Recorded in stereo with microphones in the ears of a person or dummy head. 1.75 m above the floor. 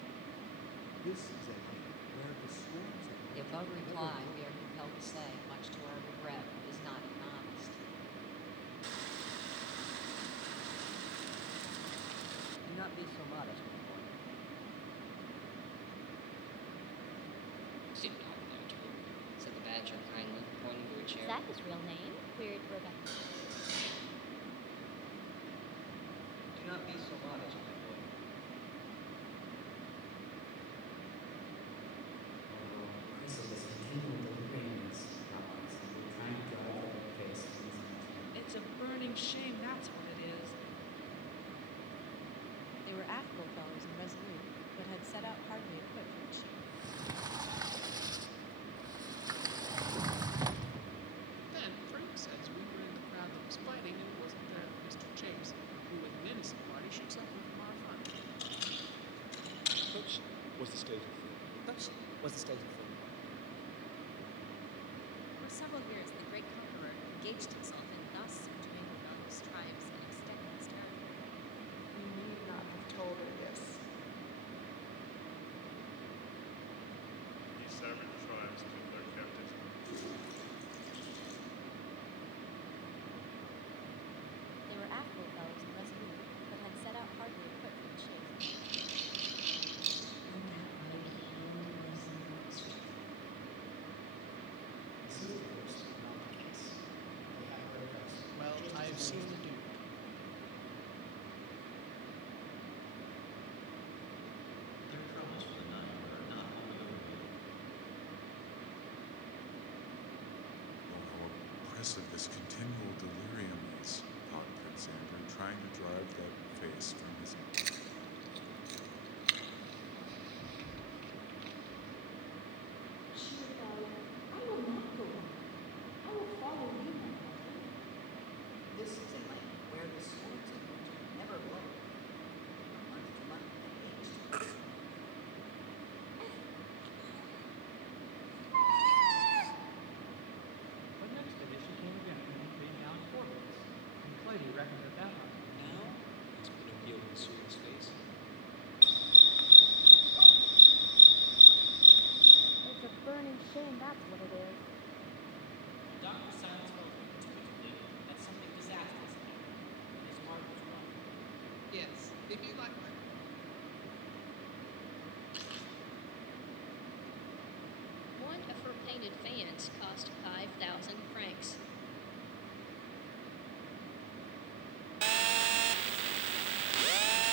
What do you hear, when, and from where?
1.0 s a man speaking: 45° left (ahead or behind), 1.1 m
3.3 s a woman speaking: 5° left (ahead or behind), 2.5 m
8.8 s crushing: 60° right (ahead or behind), 1.0 m
12.7 s a man speaking: 25° left (ahead or behind), 1.4 m
17.9 s a man speaking: 40° right (ahead or behind), 2.5 m
21.2 s a woman speaking: centre (ahead or behind), 1.0 m
23.1 s dishes clattering: 70° right (ahead or behind), 8 m
26.6 s a man speaking: centre (ahead or behind), 6.5 m
32.5 s a man speaking: 45° left (ahead or behind), 5 m
38.3 s a woman speaking: 55° left (ahead or behind), 2 m
42.9 s a woman speaking: 15° left (ahead or behind), 1.4 m
46.6 s a sliding door: 20° right (ahead or behind), 0.8 m
51.4 s a woman speaking: 80° right, 1.7 m
58.0 s typing on a keyboard: 65° left (ahead or behind), 5.5 m
59.9 s a man speaking: 45° right (ahead or behind), 1.1 m
61.7 s a man speaking: 65° right (ahead or behind), 1.3 m
65.4 s a woman speaking: 65° left (ahead or behind), 1.3 m
72.0 s a woman speaking: 30° left (ahead or behind), 3 m
77.6 s a man speaking: 60° left (ahead or behind), 2.5 m
79.8 s a toilet flushing: 75° left (ahead or behind), 9 m
84.7 s a woman speaking: 20° right (ahead or behind), 1.2 m
88.4 s breathing: 40° right (ahead or behind), 8 m
90.3 s a woman speaking: 60° left (ahead or behind), 10 m
95.0 s a man speaking: 35° right (ahead or behind), 8.5 m
98.3 s a man speaking: 75° right (ahead or behind), 1.0 m
104.8 s a man speaking: 65° left (ahead or behind), 8.5 m
110.9 s a man speaking: 70° left (ahead or behind), 1.1 m
117.5 s chewing: 50° right (ahead or behind), 1.7 m
123.1 s a woman speaking: 30° left (ahead or behind), 4 m
128.8 s a man speaking: 15° left (ahead or behind), 3.5 m
134.3 s a baby crying: 45° right (ahead or behind), 1.0 m
141.0 s a man speaking: 75° right (ahead or behind), 1.7 m
145.4 s a man speaking: 35° left (ahead or behind), 4 m
148.8 s a dog barking: 10° right (ahead or behind), 3 m
152.7 s a woman speaking: 25° left (ahead or behind), 0.6 m
155.9 s a man speaking: 45° left (ahead or behind), 3.5 m
161.7 s a woman speaking: 60° right (ahead or behind), 2.5 m
165.3 s a camera shutter: 10° right (ahead or behind), 5.5 m
168.2 s a woman speaking: 45° left (ahead or behind), 1.7 m
175.0 s a phone buzzing: 35° right (ahead or behind), 0.6 m